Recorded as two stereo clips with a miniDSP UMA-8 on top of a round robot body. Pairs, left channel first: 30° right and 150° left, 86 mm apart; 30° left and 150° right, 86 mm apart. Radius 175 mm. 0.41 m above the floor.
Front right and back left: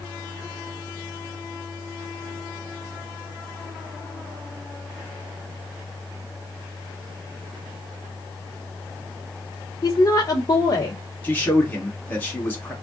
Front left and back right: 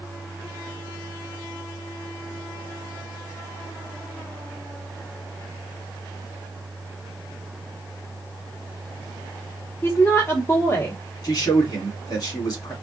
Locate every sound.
9.8 s a woman speaking: 15° right, 1.6 m
11.2 s a man speaking: 35° left, 2 m